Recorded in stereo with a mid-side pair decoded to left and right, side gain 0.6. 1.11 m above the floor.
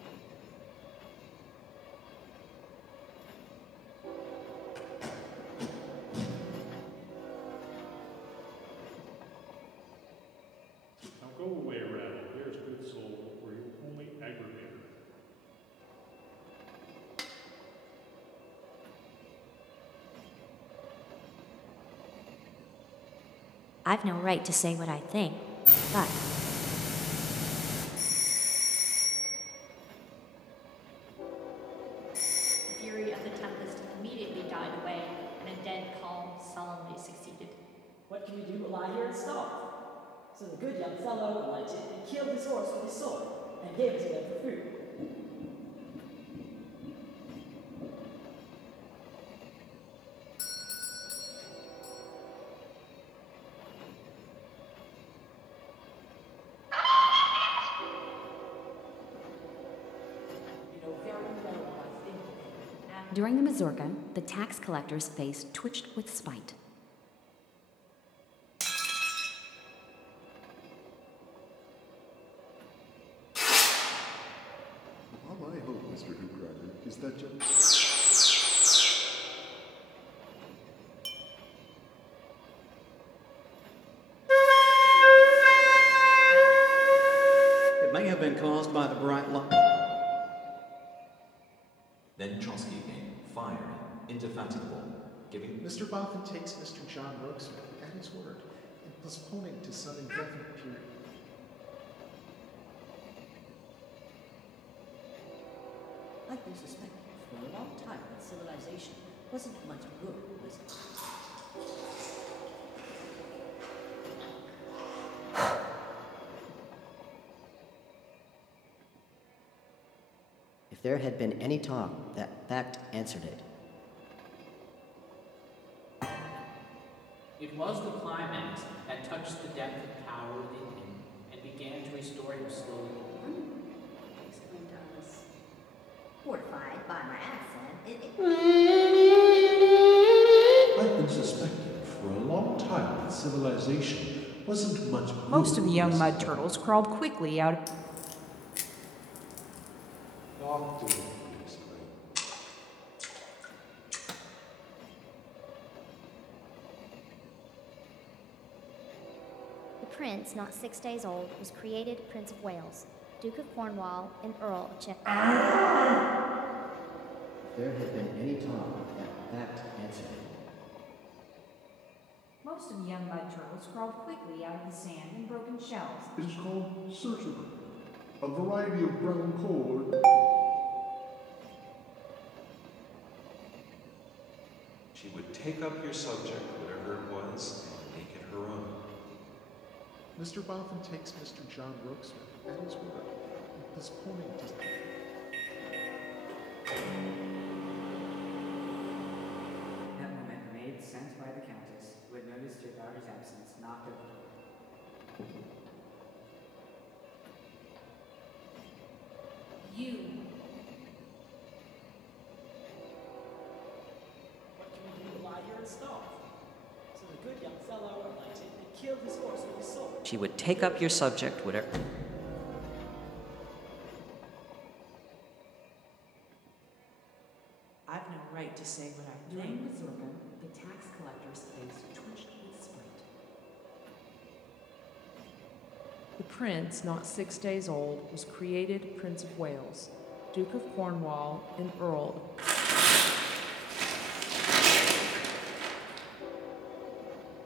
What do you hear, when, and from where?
4.8 s tape being pulled: straight ahead, 3 m
11.2 s a man speaking: 65° right, 2 m
17.2 s a snare drum: 15° right, 1.2 m
23.9 s a woman speaking: 10° left, 0.5 m
25.6 s a hiss: 25° left, 2.5 m
28.0 s a doorbell: 50° left, 2.5 m
32.7 s a woman speaking: 25° right, 2.5 m
38.1 s a man speaking: 60° right, 1.8 m
45.0 s tapping: 25° right, 3 m
50.4 s a doorbell: 70° left, 2.5 m
56.7 s a scream: 35° right, 2 m
60.7 s a woman speaking: 30° left, 2.5 m
63.1 s a woman speaking: 40° left, 0.5 m
68.6 s dishes clattering: 25° right, 1.0 m
73.3 s tearing paper: 25° left, 3.5 m
75.1 s a man speaking: 15° left, 1.6 m
77.4 s an alarm: 10° left, 3 m
81.0 s a clink: 20° right, 1.3 m
84.3 s a flute: 5° left, 0.9 m
87.8 s a man speaking: 20° right, 1.1 m
89.5 s a piano: 45° left, 3.5 m
92.2 s a man speaking: 10° right, 3.5 m
95.6 s a man speaking: 15° right, 1.4 m
100.1 s a child speaking: 20° left, 1.2 m
106.3 s a man speaking: 5° right, 2 m
110.7 s chewing: 60° right, 4.5 m
115.3 s breathing: 15° right, 0.8 m
120.7 s a man speaking: 35° left, 0.8 m
126.0 s a thud: 10° left, 3 m
127.4 s a man speaking: 5° right, 3.5 m
133.1 s a woman speaking: 10° left, 3.5 m
136.2 s a woman speaking: 40° left, 1.5 m
138.2 s singing: 20° left, 1.0 m
140.8 s a man speaking: 5° right, 2.5 m
145.3 s a woman speaking: 15° right, 0.6 m
147.7 s a crack: 55° left, 0.8 m
150.4 s a man speaking: 50° left, 3 m
152.2 s a splash: 30° left, 1.5 m
154.1 s a microwave: 10° right, 1.2 m
159.8 s a woman speaking: 35° right, 0.5 m
165.1 s a shout: 55° right, 1.1 m
167.4 s a man speaking: 30° right, 1.8 m
172.4 s a woman speaking: 45° left, 1.4 m
176.2 s a man speaking: 10° left, 1.6 m
179.9 s a ringtone: 40° right, 0.5 m
184.9 s a man speaking: 20° left, 3.5 m
190.2 s a man speaking: straight ahead, 0.9 m
194.6 s a microwave: 55° right, 2.5 m
200.0 s a man speaking: 30° right, 2.5 m
205.0 s a crack: 30° left, 1.9 m
209.6 s a woman speaking: 15° right, 2.5 m
214.6 s a man speaking: 45° right, 1.9 m
220.1 s a man speaking: 20° right, 0.6 m
221.7 s an explosion: 5° left, 1.0 m
227.9 s a woman speaking: 70° right, 1.2 m
229.2 s a woman speaking: 35° left, 4 m
236.2 s a woman speaking: 45° left, 0.6 m
242.4 s tearing paper: 60° right, 1.2 m